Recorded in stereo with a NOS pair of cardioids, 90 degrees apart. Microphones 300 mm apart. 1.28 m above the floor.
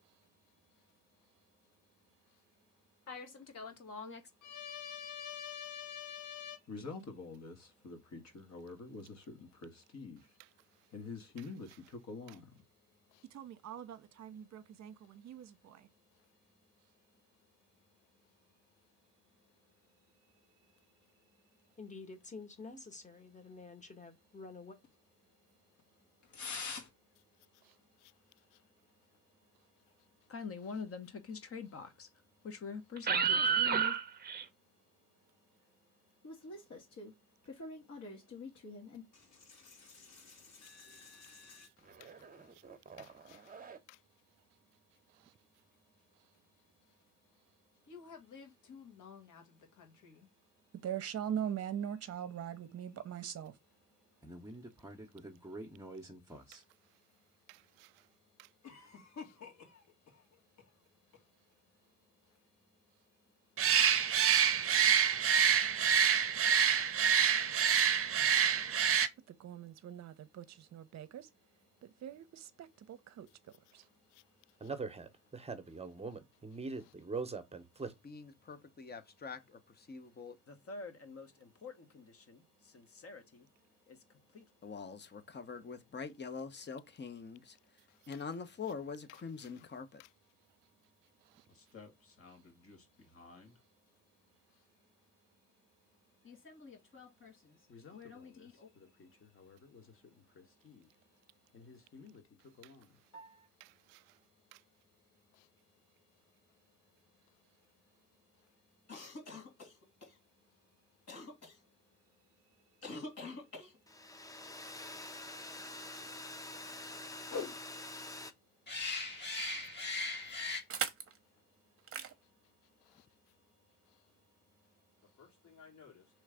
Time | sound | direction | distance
3.1 | a woman speaking | 55° left | 2 m
4.4 | a violin | 60° left | 1.0 m
6.7 | a man speaking | 55° left | 1.5 m
13.2 | a woman speaking | 60° right | 0.8 m
21.8 | a woman speaking | 25° left | 1.2 m
24.8 | a splash | 60° left | 1.6 m
30.3 | a woman speaking | 45° left | 1.2 m
33.0 | a scream | 30° right | 0.7 m
36.2 | a woman speaking | 55° left | 1.5 m
39.1 | a dropped coin | 60° left | 1.8 m
41.8 | a zipper | 30° right | 0.8 m
47.9 | a woman speaking | 70° left | 1.6 m
50.7 | a woman speaking | 50° right | 0.7 m
54.2 | a man speaking | 10° right | 0.8 m
58.6 | a cough | 60° left | 1.8 m
63.6 | a bird | 45° right | 0.6 m
69.2 | a woman speaking | 55° right | 0.6 m
74.6 | a man speaking | 20° right | 0.9 m
78.0 | a man speaking | 30° left | 0.9 m
80.5 | a man speaking | 45° left | 1.2 m
84.6 | a man speaking | 35° left | 0.9 m
91.5 | a man speaking | 45° left | 2.0 m
96.2 | a woman speaking | 40° left | 2 m
97.7 | a man speaking | 40° left | 1.4 m
103.1 | a piano | 65° left | 1.7 m
108.9 | a cough | 50° left | 2.5 m
113.9 | a hair dryer | 10° left | 0.5 m
117.3 | a whoosh | 65° left | 1.7 m
118.7 | a bird | 35° left | 1.6 m
120.7 | crushing | 45° right | 0.8 m
125.0 | a man speaking | 60° left | 2 m